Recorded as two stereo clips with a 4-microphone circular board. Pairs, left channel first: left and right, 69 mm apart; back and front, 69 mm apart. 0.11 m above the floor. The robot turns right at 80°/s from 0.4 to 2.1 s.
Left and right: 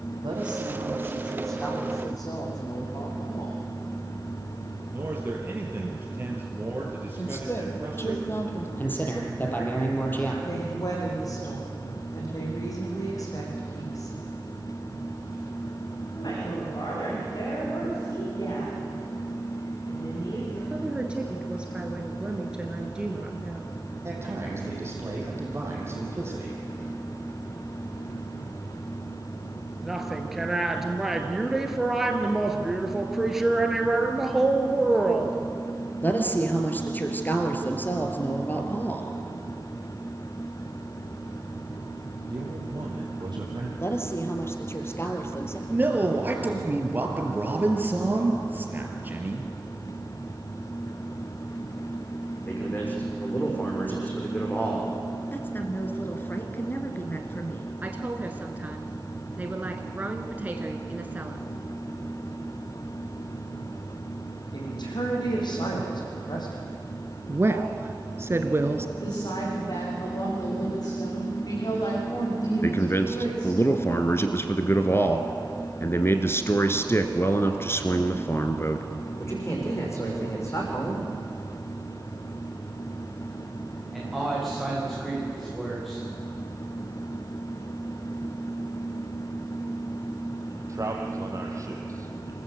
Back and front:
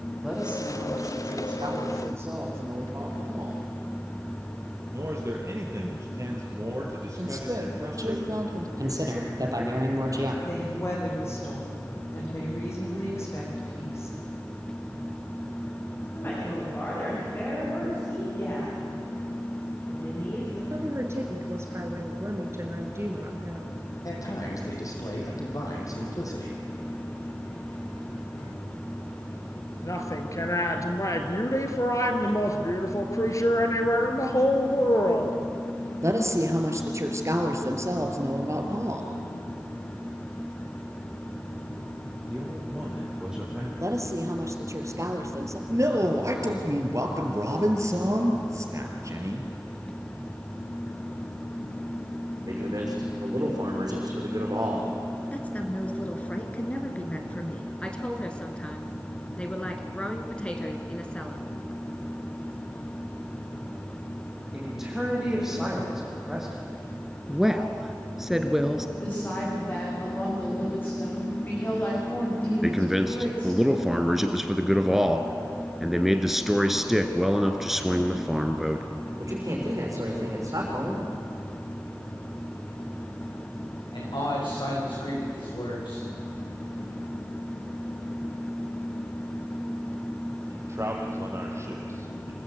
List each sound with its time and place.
0.2 s a woman speaking: 80° right, 6 m; by 3.6 s 55° left, 6 m
4.9 s a man speaking: 35° right, 2.5 m
7.2 s a woman speaking: 35° left, 3 m
8.8 s a man speaking: 30° left, 3 m
10.4 s a woman speaking: 130° left, 7.5 m
16.1 s a woman speaking: 120° left, 8 m
20.7 s a woman speaking: 20° right, 1.7 m
24.0 s a man speaking: 145° right, 5 m
29.8 s a woman speaking: 175° right, 2.0 m
36.0 s a woman speaking: 30° left, 2.5 m
42.3 s a man speaking: 80° right, 3.5 m
43.8 s a woman speaking: 40° left, 2 m
45.7 s a man speaking: 30° right, 2.5 m
52.5 s a man speaking: 25° left, 6 m
55.3 s a woman speaking: 125° left, 1.9 m
57.8 s a woman speaking: 125° right, 1.2 m
64.5 s a man speaking: 85° left, 5.5 m
67.3 s a woman speaking: 80° right, 1.3 m
69.0 s a woman speaking: 115° left, 9 m
72.6 s a man speaking: 85° left, 1.4 m
79.2 s a man speaking: 40° left, 6.5 m
83.9 s a man speaking: straight behind, 8.5 m
90.5 s a man speaking: 50° right, 3.5 m